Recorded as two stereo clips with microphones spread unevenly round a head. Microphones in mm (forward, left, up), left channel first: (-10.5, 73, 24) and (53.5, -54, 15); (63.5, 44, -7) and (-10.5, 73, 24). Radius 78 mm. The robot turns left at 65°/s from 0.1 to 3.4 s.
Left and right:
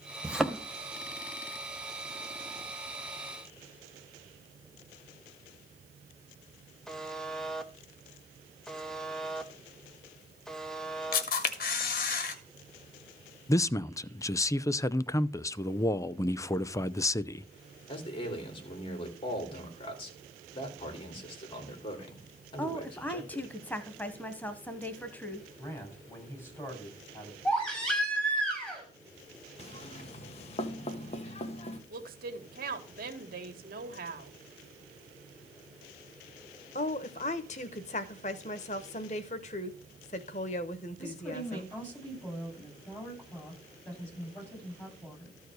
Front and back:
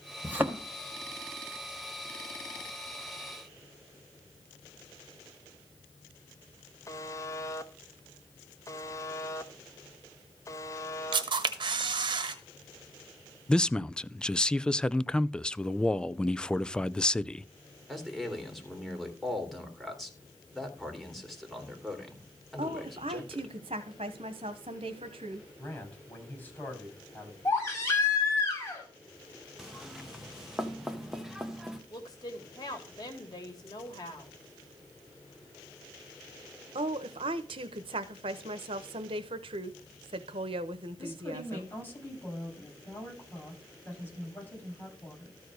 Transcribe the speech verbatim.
This mountain Josephus had encompassed with a wall when he fortified the city. As the aliens were nearly all Democrats, that party insisted on their voting. And oh, if I too could sacrifice myself someday for truth. Rand, when he started out of... Looks didn't count them days, no how. Oh, if I too could sacrifice myself someday for truth, said Kolya with enthusiasm. This pudding may also be boiled in a flour cloth that has been wetted in hot water.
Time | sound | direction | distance
0.2 | a thud | 140° right | 0.9 m
6.9 | a buzzer | 30° left | 1.1 m
11.1 | a camera shutter | 150° left | 1.3 m
13.5 | a man speaking | 50° left | 0.5 m
17.9 | a man speaking | 65° left | 3 m
22.6 | a woman speaking | 165° right | 1.0 m
25.6 | a man speaking | 40° left | 7.5 m
27.4 | a baby crying | 35° left | 6 m
29.6 | knocking | 75° left | 1.5 m
31.9 | a woman speaking | 65° right | 1.9 m
36.8 | a woman speaking | 160° left | 1.0 m
41.0 | a woman speaking | 35° left | 9.5 m